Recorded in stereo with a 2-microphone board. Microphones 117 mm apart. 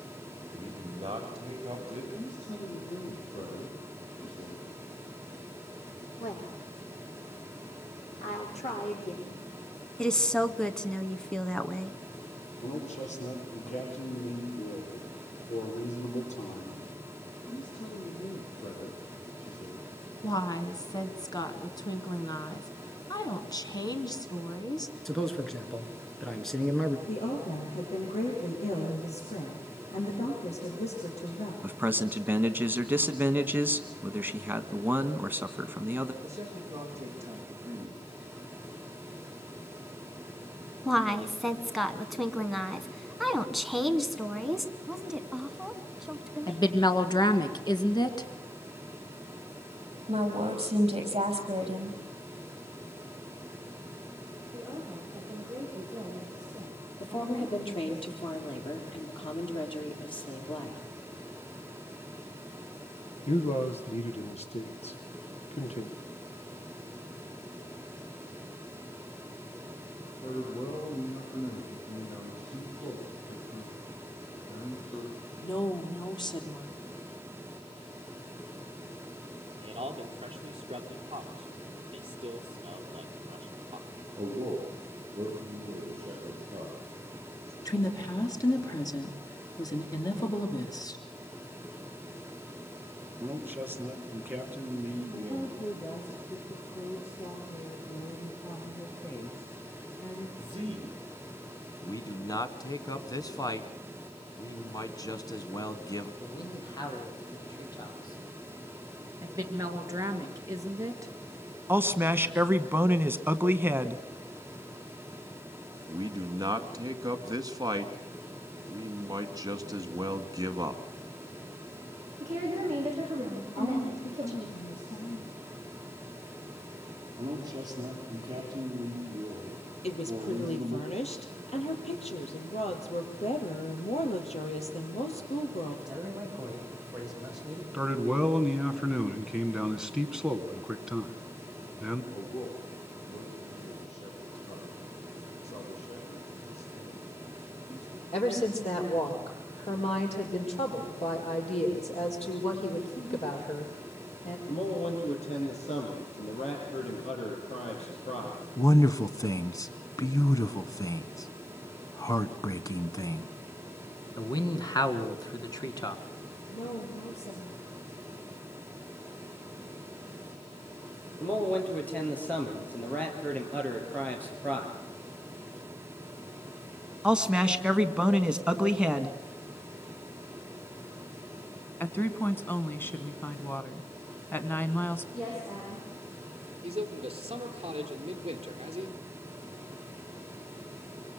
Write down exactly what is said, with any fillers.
You not take up at least ten of the food, Freddy. Well, I'll try again. It is so good to know you feel that way. Well, Chestnut, the captain and me will for a reasonable time. Please tell me again, Freddy. Why, said Scott with twinkling eyes, I don't change stories. Suppose, for example, that I'm sitting in my room. The old man had been greatly ill in the spring, and the doctors had whispered to Ralph of present advantages or disadvantages, whether she had the one or suffered from the other. Why, said Scott with twinkling eyes, I don't change stories. Wasn't it awful? A bit melodramatic, isn't it? My words seem to exasperate him. The former had been trained to farm labor and the common drudgery of slave life. New laws needed in the States. Continue. There was well enough in our two clothes. No, no, said Mark. They had all been freshly scrubbed and polished. They still smelled like running coffee. A wolf working with a shepherd's car. Between the past and the present was an ineffable abyss. Well, Chestnut and Captain and me will. Z. We do not take up this fight. We might just as well give a bit melodramatic, isn't it? I'll smash every bone in his ugly head. We do not take up this fight. We might just as well give up. We carried the remainder to her room and then into the kitchen. Well, Chestnut and Captain Lee. It was prettily furnished, and her pictures and rugs were better and more luxurious than most schoolgirls. Started well in the afternoon and came down a steep slope in quick time. Then, ever since that walk, her mind had been troubled by ideas as to what he would think about her. Mole went to attend the summit, and the rat heard him utter a cry of surprise. Wonderful things, beautiful things, heartbreaking things. The wind howled through the treetop. No, no, sir. The mole went to attend the summit, and the rat heard him utter a cry of surprise. I'll smash every bone in his ugly head. At three points only should we find water. At nine miles... Yes, Adam. He's opened a summer cottage in midwinter, has he?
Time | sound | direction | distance
0.3 | a man speaking | 40° right (ahead or behind) | 7.5 m
2.1 | a man speaking | 45° left (ahead or behind) | 7.5 m
6.2 | a woman speaking | 70° left (ahead or behind) | 6 m
10.0 | a woman speaking | 5° left (ahead or behind) | 1.1 m
12.6 | a man speaking | 80° left | 7.5 m
17.5 | a man speaking | 40° left (ahead or behind) | 6.5 m
20.2 | a woman speaking | 35° left (ahead or behind) | 1.9 m
25.1 | a man speaking | 5° left (ahead or behind) | 2.5 m
27.1 | a woman speaking | 65° left (ahead or behind) | 6.5 m
31.6 | a man speaking | 15° right (ahead or behind) | 1.0 m
36.2 | a man speaking | 25° right (ahead or behind) | 8.5 m
40.9 | a woman speaking | centre (ahead or behind) | 1.6 m
44.9 | a woman speaking | 5° right (ahead or behind) | 1.4 m
46.5 | a woman speaking | 35° left (ahead or behind) | 1.9 m
50.1 | a woman speaking | 55° right (ahead or behind) | 4.5 m
54.5 | a woman speaking | 10° right (ahead or behind) | 6.5 m
57.0 | a woman speaking | 45° left (ahead or behind) | 4.5 m
63.3 | a man speaking | 65° left (ahead or behind) | 2.5 m
70.2 | a man speaking | 30° left (ahead or behind) | 7 m
75.4 | a woman speaking | 40° left (ahead or behind) | 3 m
79.6 | a man speaking | 50° right (ahead or behind) | 3 m
84.2 | a man speaking | 50° right (ahead or behind) | 9.5 m
87.7 | a woman speaking | 35° left (ahead or behind) | 2.5 m
93.2 | a man speaking | 15° right (ahead or behind) | 2.5 m
95.1 | a woman speaking | 20° left (ahead or behind) | 3 m
100.4 | a man speaking | 45° right (ahead or behind) | 6.5 m
101.7 | a man speaking | 35° left (ahead or behind) | 1.5 m
106.2 | a man speaking | 35° left (ahead or behind) | 6 m
109.2 | a woman speaking | 30° right (ahead or behind) | 2.5 m
111.7 | a man speaking | 20° right (ahead or behind) | 1.0 m
115.7 | a man speaking | 30° right (ahead or behind) | 1.6 m
122.2 | a woman speaking | 30° right (ahead or behind) | 9.5 m
123.5 | a woman speaking | 55° left (ahead or behind) | 6 m
127.2 | a man speaking | 35° right (ahead or behind) | 6 m
129.8 | a woman speaking | 65° left (ahead or behind) | 3.5 m
135.9 | a man speaking | 5° right (ahead or behind) | 8 m
137.7 | a man speaking | 5° right (ahead or behind) | 1.6 m
142.1 | a man speaking | 60° left (ahead or behind) | 8.5 m
148.1 | a woman speaking | 65° left (ahead or behind) | 6 m
154.5 | a man speaking | 70° left (ahead or behind) | 5.5 m
158.6 | a man speaking | 30° left (ahead or behind) | 1.4 m
164.2 | a man speaking | 35° left (ahead or behind) | 2 m
166.5 | a woman speaking | 70° left (ahead or behind) | 3.5 m
171.2 | a man speaking | 15° left (ahead or behind) | 4.5 m
177.0 | a man speaking | 10° right (ahead or behind) | 1.1 m
181.8 | a woman speaking | 20° left (ahead or behind) | 1.3 m
185.1 | a woman speaking | 5° left (ahead or behind) | 6 m
186.6 | a man speaking | 50° right (ahead or behind) | 2.5 m